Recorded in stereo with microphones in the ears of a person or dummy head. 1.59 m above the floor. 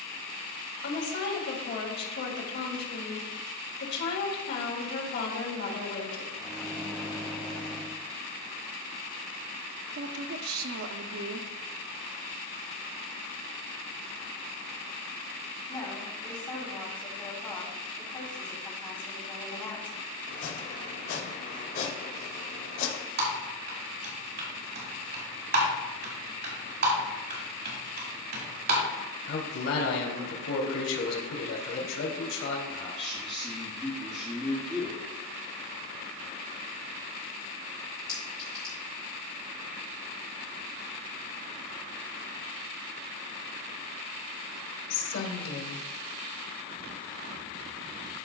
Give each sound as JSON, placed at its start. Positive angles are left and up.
{"t": 0.8, "sound": "a woman speaking", "side_deg": 65, "distance_m": 2.5}
{"t": 6.4, "sound": "a microwave", "side_deg": 5, "distance_m": 1.9}
{"t": 9.9, "sound": "a woman speaking", "side_deg": -65, "distance_m": 0.7}
{"t": 15.7, "sound": "a woman speaking", "side_deg": 30, "distance_m": 3.5}
{"t": 20.3, "sound": "chopping", "side_deg": 70, "distance_m": 1.6}
{"t": 23.2, "sound": "typing on a keyboard", "side_deg": -50, "distance_m": 1.9}
{"t": 29.3, "sound": "a man speaking", "side_deg": 75, "distance_m": 3.0}
{"t": 32.7, "sound": "a man speaking", "side_deg": 5, "distance_m": 3.0}
{"t": 38.1, "sound": "a clink", "side_deg": 30, "distance_m": 3.0}
{"t": 44.9, "sound": "a woman speaking", "side_deg": 80, "distance_m": 1.5}